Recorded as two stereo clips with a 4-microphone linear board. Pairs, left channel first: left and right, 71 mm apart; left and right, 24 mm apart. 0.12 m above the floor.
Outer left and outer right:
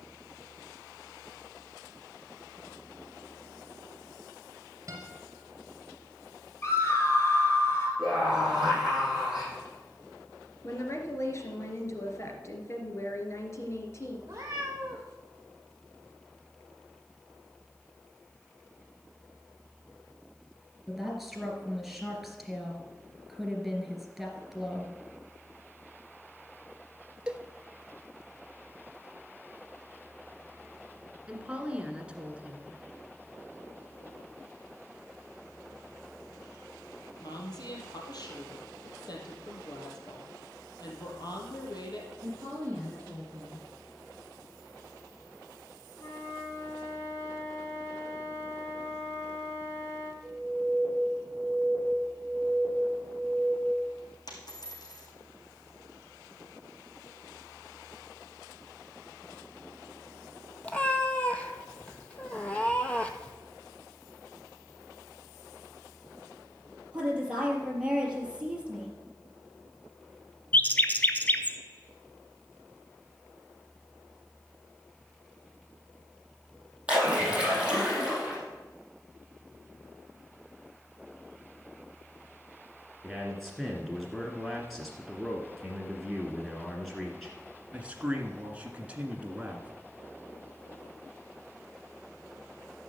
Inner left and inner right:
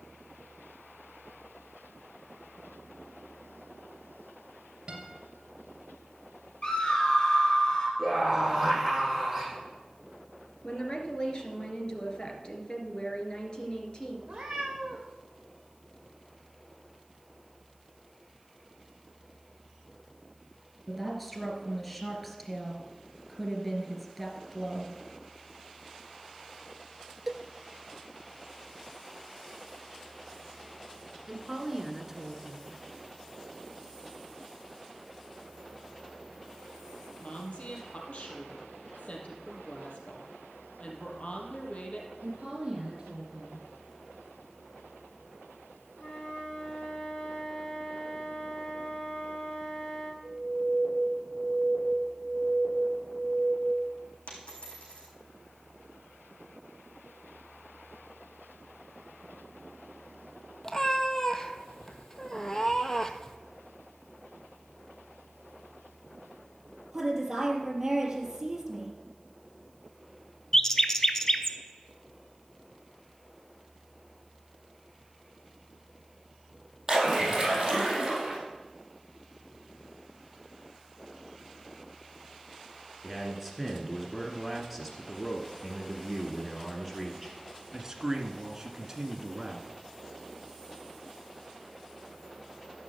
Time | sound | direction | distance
4.9 | a guitar | 40° right (ahead or behind) | 2.5 m
6.6 | a scream | 35° left (ahead or behind) | 3 m
8.0 | a scream | 10° right (ahead or behind) | 6.5 m
10.6 | a woman speaking | 40° left (ahead or behind) | 2 m
14.3 | a cat meowing | 40° right (ahead or behind) | 3.5 m
20.9 | a woman speaking | centre (ahead or behind) | 2 m
27.3 | a cowbell | 15° right (ahead or behind) | 0.7 m
31.3 | a woman speaking | 15° right (ahead or behind) | 1.4 m
37.2 | a woman speaking | 70° left (ahead or behind) | 3 m
42.2 | a woman speaking | 45° right (ahead or behind) | 4.5 m
46.0 | a flute | 35° left (ahead or behind) | 3 m
50.2 | an alarm | 25° right (ahead or behind) | 5 m
54.3 | a dropped coin | 70° left (ahead or behind) | 4 m
60.6 | a cat meowing | 20° left (ahead or behind) | 1.0 m
66.9 | a woman speaking | 15° right (ahead or behind) | 3.5 m
70.5 | a bird | 25° left (ahead or behind) | 0.7 m
76.9 | a splash | 15° right (ahead or behind) | 4.5 m
83.0 | a man speaking | centre (ahead or behind) | 1.4 m
87.7 | a man speaking | 20° right (ahead or behind) | 1.4 m